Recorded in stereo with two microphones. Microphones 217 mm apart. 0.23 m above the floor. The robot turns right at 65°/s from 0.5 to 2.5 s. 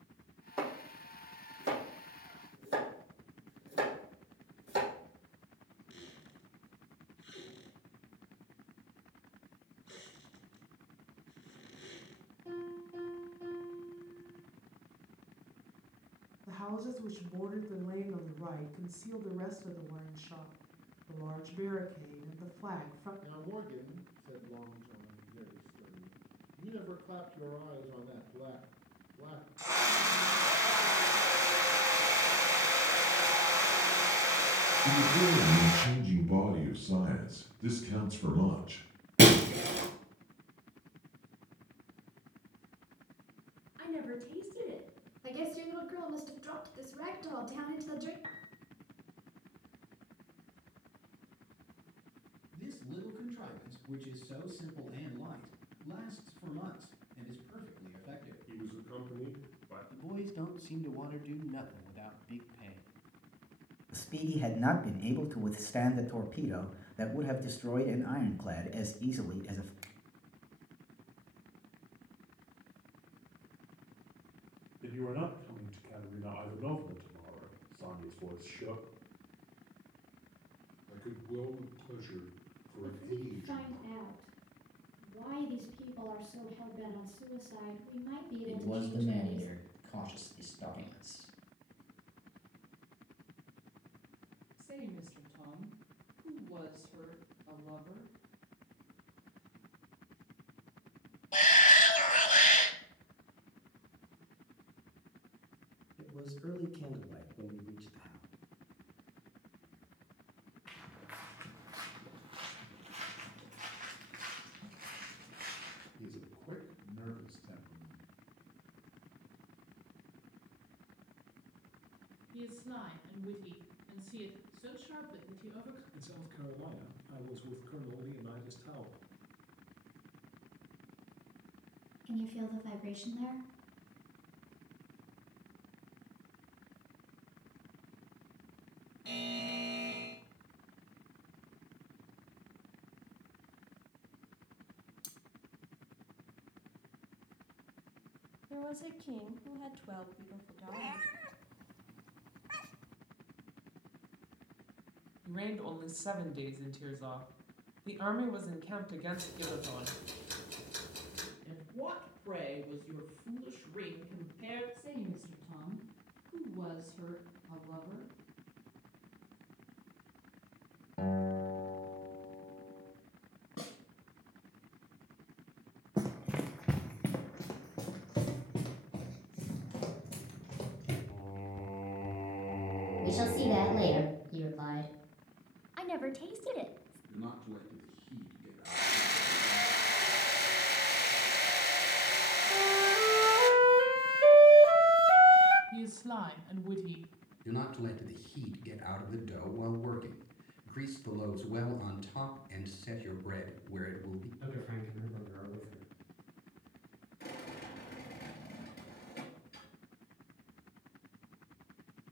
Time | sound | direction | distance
0.6 | chopping | 5° left (ahead or behind) | 5.5 m
5.9 | a squeak | 60° left (ahead or behind) | 2.5 m
12.4 | a piano | 10° right (ahead or behind) | 4.5 m
16.5 | a woman speaking | 15° right (ahead or behind) | 2 m
23.2 | a man speaking | 35° right (ahead or behind) | 2.5 m
29.6 | a scream | 15° right (ahead or behind) | 2 m
34.9 | a man speaking | 70° right (ahead or behind) | 5 m
39.2 | breaking glass | 55° right (ahead or behind) | 1.7 m
43.8 | a woman speaking | 45° right (ahead or behind) | 3 m
45.2 | a woman speaking | 15° right (ahead or behind) | 3 m
48.2 | a piano | 30° right (ahead or behind) | 1.2 m
52.5 | a man speaking | 40° right (ahead or behind) | 5.5 m
58.5 | a man speaking | 10° left (ahead or behind) | 3 m
59.9 | a man speaking | 35° left (ahead or behind) | 1.1 m
63.9 | a man speaking | 10° left (ahead or behind) | 1.2 m
69.8 | a finger snap | 15° right (ahead or behind) | 0.8 m
74.8 | a man speaking | 45° right (ahead or behind) | 4.5 m
80.9 | a man speaking | 20° left (ahead or behind) | 4.5 m
82.8 | a woman speaking | 55° right (ahead or behind) | 5.5 m
88.5 | a man speaking | 30° left (ahead or behind) | 4 m
94.6 | a woman speaking | 45° right (ahead or behind) | 5.5 m
101.3 | a shout | 35° left (ahead or behind) | 1.1 m
106.0 | a man speaking | centre (ahead or behind) | 3 m
110.7 | footsteps | centre (ahead or behind) | 1.4 m
116.0 | a man speaking | 25° right (ahead or behind) | 3.5 m
122.3 | a woman speaking | 65° right (ahead or behind) | 4 m
125.9 | a man speaking | 65° right (ahead or behind) | 2.5 m
132.1 | a woman speaking | 35° right (ahead or behind) | 3 m
139.1 | a buzzer | 55° right (ahead or behind) | 1.2 m
145.0 | cutlery clinking | 20° left (ahead or behind) | 0.7 m
148.5 | a woman speaking | 25° right (ahead or behind) | 1.0 m
150.7 | a cat meowing | 20° right (ahead or behind) | 0.5 m
155.3 | a woman speaking | 25° right (ahead or behind) | 1.5 m
159.1 | ticking | 40° right (ahead or behind) | 5 m
161.4 | a woman speaking | 35° right (ahead or behind) | 4 m
164.7 | a woman speaking | 35° right (ahead or behind) | 2.5 m
171.0 | a guitar | 40° left (ahead or behind) | 0.9 m
173.6 | a snare drum | 80° left | 2.0 m
176.0 | running footsteps | 20° right (ahead or behind) | 0.7 m
181.1 | singing | 35° left (ahead or behind) | 0.8 m
183.0 | a woman speaking | 15° right (ahead or behind) | 2 m
185.8 | a woman speaking | centre (ahead or behind) | 0.9 m
187.1 | a man speaking | 60° right (ahead or behind) | 4 m
188.7 | a scream | 50° left (ahead or behind) | 1.6 m
192.5 | a flute | 25° right (ahead or behind) | 0.8 m
195.7 | a woman speaking | 20° right (ahead or behind) | 1.0 m
197.4 | a man speaking | 45° left (ahead or behind) | 1.8 m
204.4 | a man speaking | 70° right (ahead or behind) | 4 m
207.2 | a rattle | 45° left (ahead or behind) | 2.5 m